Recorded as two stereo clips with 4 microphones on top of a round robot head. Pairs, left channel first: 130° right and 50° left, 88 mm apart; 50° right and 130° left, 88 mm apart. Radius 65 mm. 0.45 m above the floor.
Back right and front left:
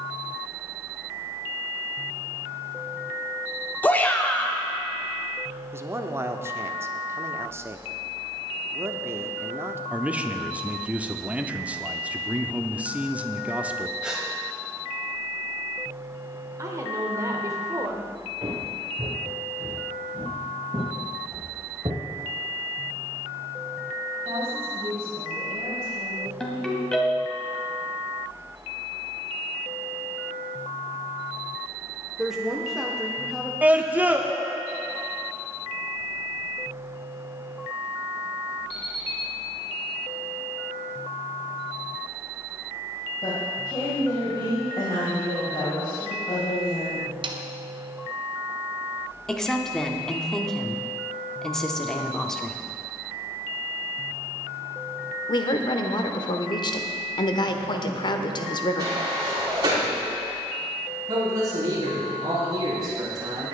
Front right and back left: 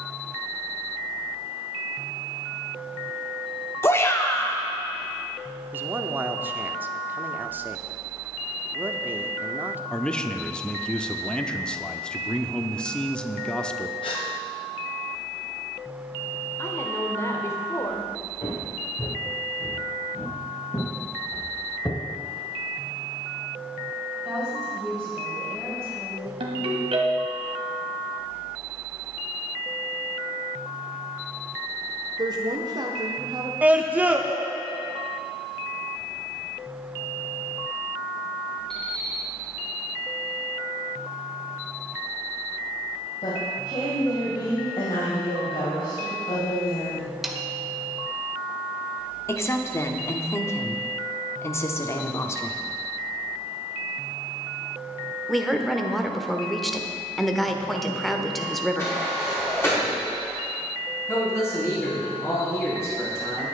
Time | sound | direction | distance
3.8 | a shout | 75° right | 1.2 m
5.7 | a man speaking | 80° left | 0.8 m
9.9 | a man speaking | 10° left | 0.8 m
14.0 | a gasp | 30° right | 1.9 m
16.6 | a woman speaking | 5° left | 1.5 m
18.4 | footsteps | 10° right | 5 m
24.2 | a woman speaking | 40° left | 3 m
26.4 | a ringtone | 150° left | 1.8 m
32.2 | a woman speaking | 135° left | 1.0 m
33.6 | a scream | 90° left | 0.7 m
38.7 | an alarm clock | 135° right | 4.5 m
43.2 | a woman speaking | 85° right | 3 m
47.2 | a snare drum | 40° left | 1.2 m
49.3 | a woman speaking | 50° right | 1.2 m
55.3 | a woman speaking | 140° right | 1.1 m
58.8 | a sliding door | 10° left | 5 m
61.1 | a man speaking | 10° left | 5.5 m